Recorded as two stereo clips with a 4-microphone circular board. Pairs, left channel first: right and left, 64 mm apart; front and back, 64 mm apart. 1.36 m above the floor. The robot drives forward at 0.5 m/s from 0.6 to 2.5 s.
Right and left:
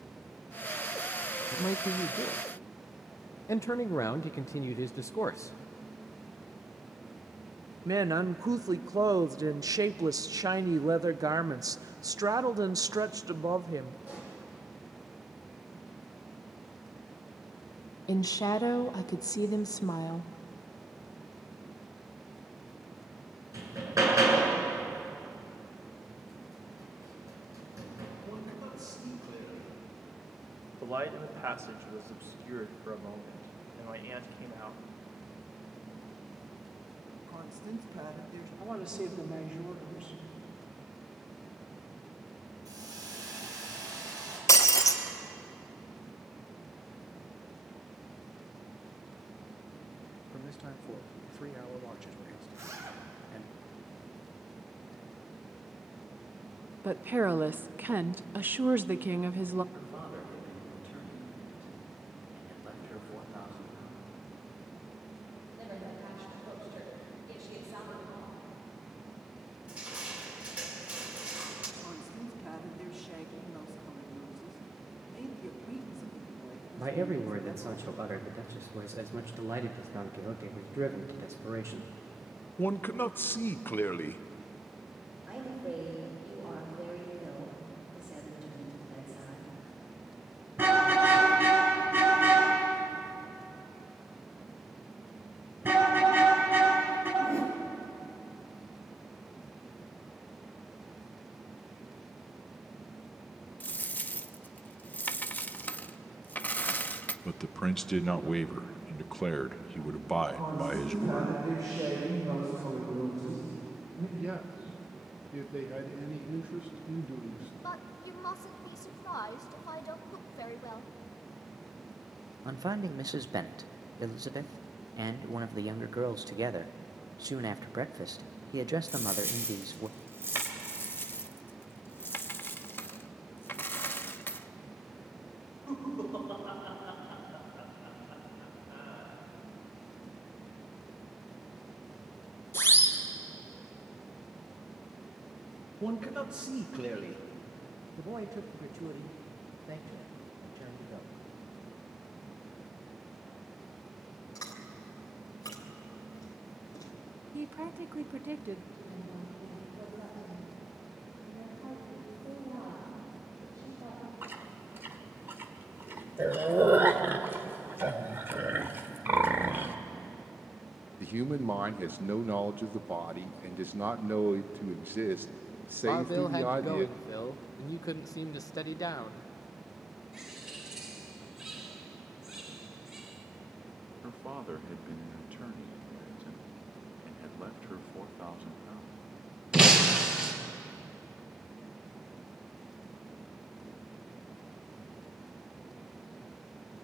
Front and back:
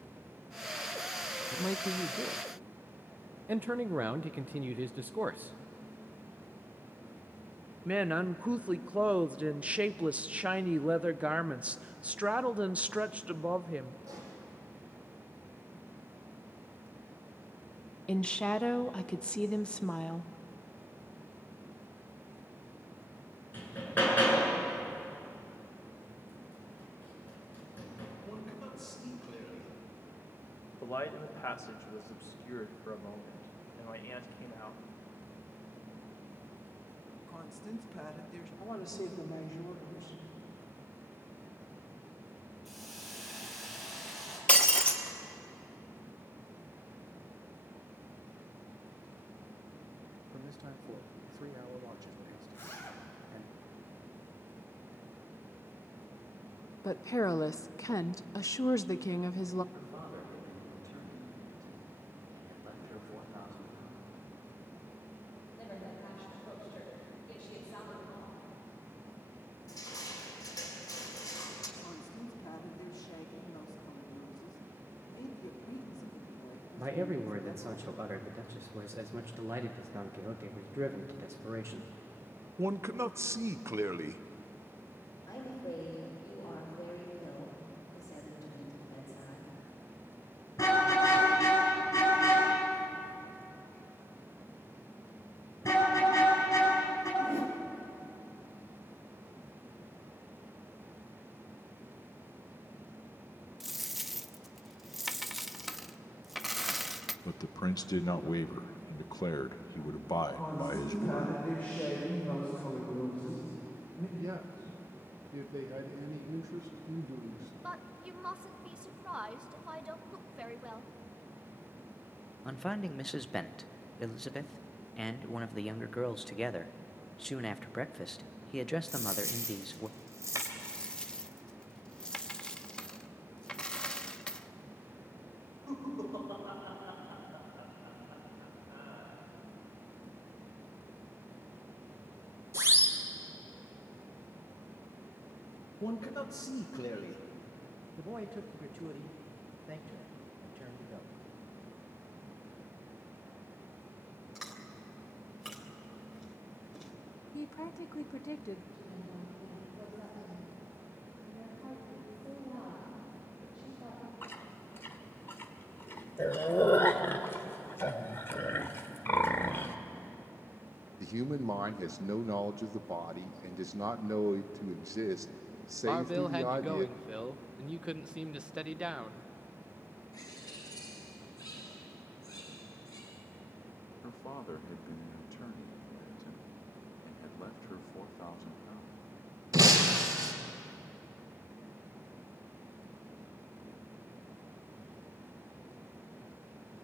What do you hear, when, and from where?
1.5 s a man speaking: 60° right, 0.5 m; by 5.6 s 125° right, 0.5 m
7.8 s a woman speaking: 110° left, 0.5 m
14.0 s a pop: 150° left, 8 m
18.1 s a woman speaking: 75° right, 0.6 m
23.5 s hammering: 60° left, 6 m
28.2 s a man speaking: 85° left, 6.5 m
30.8 s a man speaking: 45° left, 1.4 m
37.3 s a woman speaking: 90° left, 1.7 m
38.6 s a woman speaking: 15° left, 4 m
42.6 s a hiss: 90° left, 7.5 m
44.5 s breaking glass: 70° right, 2.5 m
50.3 s a man speaking: 175° left, 1.3 m
52.5 s a zipper: 50° left, 3.5 m
56.8 s a woman speaking: 30° left, 0.7 m
59.7 s a man speaking: 150° left, 7 m
65.5 s a woman speaking: 65° left, 6 m
69.7 s crushing: 25° left, 4.5 m
71.8 s a woman speaking: 5° left, 3 m
76.8 s a man speaking: 130° left, 1.4 m
82.6 s a man speaking: 140° right, 0.9 m
85.3 s a woman speaking: 30° left, 5 m
90.6 s a car horn: 35° left, 9 m
97.2 s a whoosh: 130° left, 4.5 m
103.6 s a dropped coin: 100° right, 0.7 m
107.2 s a man speaking: 5° right, 1.1 m
110.3 s a woman speaking: 65° left, 6 m
114.2 s a man speaking: 160° left, 1.7 m
117.6 s a woman speaking: 110° right, 1.2 m
122.5 s a man speaking: 85° left, 0.8 m
128.9 s a dropped coin: 140° left, 3.5 m
130.6 s a dropped coin: 70° right, 0.9 m
135.7 s laughter: 145° left, 5.5 m
142.5 s a siren: 140° right, 2 m
145.8 s a man speaking: 15° left, 1.3 m
148.0 s a man speaking: 120° left, 1.3 m
154.3 s chewing: 95° right, 3 m
157.3 s a woman speaking: 35° left, 0.8 m
158.7 s a woman speaking: 110° left, 5.5 m
164.2 s chewing: 45° left, 1.6 m
171.0 s a man speaking: 145° left, 0.9 m
175.9 s a man speaking: 105° right, 0.7 m
180.1 s a bird: 10° left, 4 m
184.0 s a man speaking: 25° left, 1.3 m
189.5 s breaking glass: 165° left, 3.5 m